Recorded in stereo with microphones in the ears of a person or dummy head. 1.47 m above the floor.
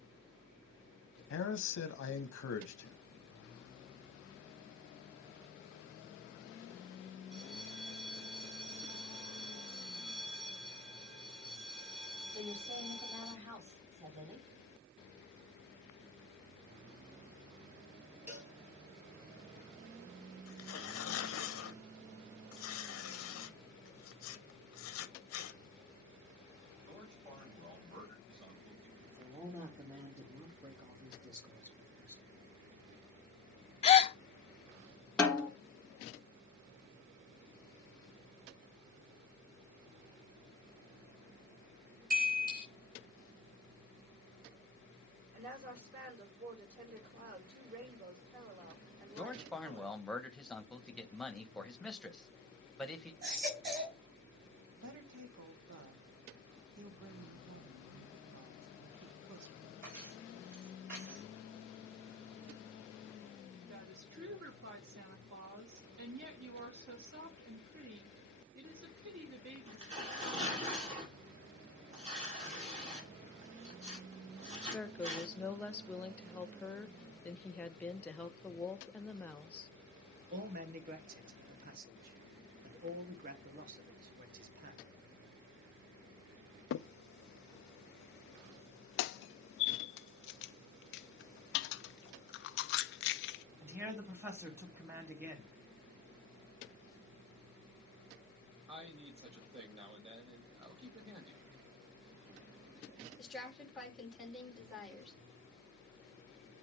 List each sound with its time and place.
1.3 s a man speaking: 70° left (ahead or behind), 0.9 m
7.3 s a bell: 35° right (ahead or behind), 2.5 m
12.3 s a woman speaking: 35° right (ahead or behind), 4.5 m
18.3 s a cowbell: 10° right (ahead or behind), 1.5 m
20.5 s tearing paper: 80° left, 1.1 m
26.9 s a man speaking: 60° right (ahead or behind), 5 m
29.0 s a man speaking: 20° right (ahead or behind), 2 m
33.8 s a gasp: 35° left (ahead or behind), 0.6 m
35.2 s a snare drum: 10° left (ahead or behind), 2.5 m
42.1 s a chime: 55° right (ahead or behind), 5 m
45.3 s a woman speaking: 50° right (ahead or behind), 4.5 m
49.2 s a man speaking: 5° left (ahead or behind), 1.2 m
53.2 s a baby crying: 50° right (ahead or behind), 5 m
54.8 s a woman speaking: 65° right (ahead or behind), 1.4 m
59.8 s keys jangling: 60° right (ahead or behind), 3 m
63.7 s a woman speaking: 55° right (ahead or behind), 3.5 m
69.7 s tearing paper: 35° right (ahead or behind), 2.5 m
74.7 s a woman speaking: 10° left (ahead or behind), 0.7 m
80.3 s a man speaking: 50° right (ahead or behind), 1.4 m
86.7 s a crack: 60° left (ahead or behind), 0.5 m
93.6 s a man speaking: 15° right (ahead or behind), 3 m
98.7 s a man speaking: 35° right (ahead or behind), 3 m
103.2 s a woman speaking: centre (ahead or behind), 3 m